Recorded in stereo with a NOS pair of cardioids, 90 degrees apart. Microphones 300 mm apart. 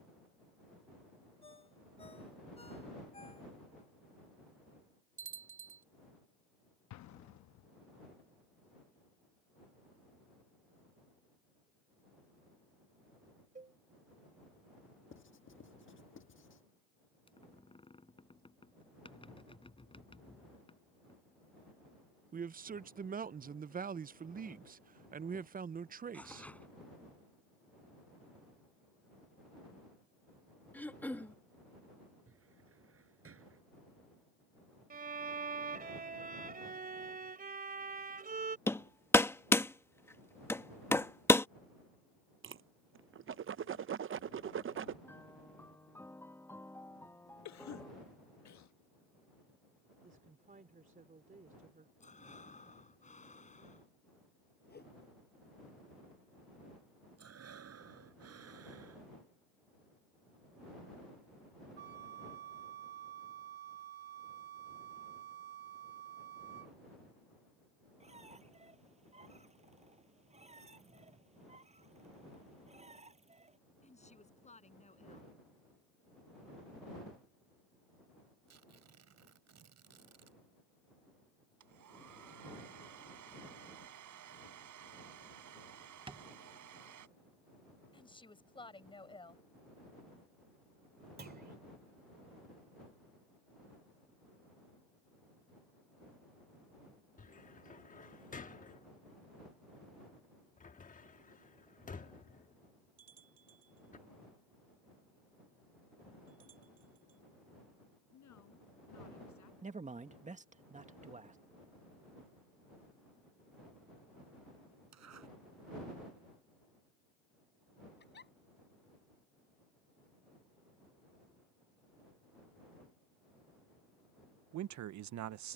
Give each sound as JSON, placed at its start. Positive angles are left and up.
{"t": 1.4, "sound": "a ringtone", "azimuth_deg": 20}
{"t": 5.2, "sound": "a bell", "azimuth_deg": -40}
{"t": 6.9, "sound": "an explosion", "azimuth_deg": 70}
{"t": 13.6, "sound": "a cowbell", "azimuth_deg": -25}
{"t": 15.1, "sound": "writing", "azimuth_deg": 40}
{"t": 17.3, "sound": "a squeak", "azimuth_deg": 15}
{"t": 22.3, "sound": "a man speaking", "azimuth_deg": -30}
{"t": 26.1, "sound": "tearing paper", "azimuth_deg": 5}
{"t": 30.7, "sound": "throat clearing", "azimuth_deg": 5}
{"t": 32.3, "sound": "a cupboard door", "azimuth_deg": -45}
{"t": 34.9, "sound": "a violin", "azimuth_deg": -30}
{"t": 38.7, "sound": "hammering", "azimuth_deg": 10}
{"t": 42.4, "sound": "a whoosh", "azimuth_deg": -40}
{"t": 45.0, "sound": "a piano", "azimuth_deg": 5}
{"t": 47.5, "sound": "a cough", "azimuth_deg": 60}
{"t": 50.0, "sound": "a woman speaking", "azimuth_deg": -25}
{"t": 52.0, "sound": "breathing", "azimuth_deg": 25}
{"t": 54.7, "sound": "a whoosh", "azimuth_deg": 30}
{"t": 57.2, "sound": "breathing", "azimuth_deg": -50}
{"t": 61.8, "sound": "a flute", "azimuth_deg": -35}
{"t": 68.0, "sound": "a squeak", "azimuth_deg": -20}
{"t": 73.8, "sound": "a woman speaking", "azimuth_deg": 20}
{"t": 78.5, "sound": "tearing paper", "azimuth_deg": -55}
{"t": 81.6, "sound": "a hair dryer", "azimuth_deg": -70}
{"t": 86.1, "sound": "tapping", "azimuth_deg": -15}
{"t": 87.9, "sound": "a woman speaking", "azimuth_deg": 15}
{"t": 91.2, "sound": "a clunk", "azimuth_deg": -30}
{"t": 97.2, "sound": "a cupboard door", "azimuth_deg": 25}
{"t": 103.0, "sound": "a bell", "azimuth_deg": -55}
{"t": 108.1, "sound": "a woman speaking", "azimuth_deg": 65}
{"t": 109.6, "sound": "a man speaking", "azimuth_deg": -25}
{"t": 114.9, "sound": "a zipper", "azimuth_deg": -60}
{"t": 118.0, "sound": "a giggle", "azimuth_deg": 35}
{"t": 124.5, "sound": "a man speaking", "azimuth_deg": -65}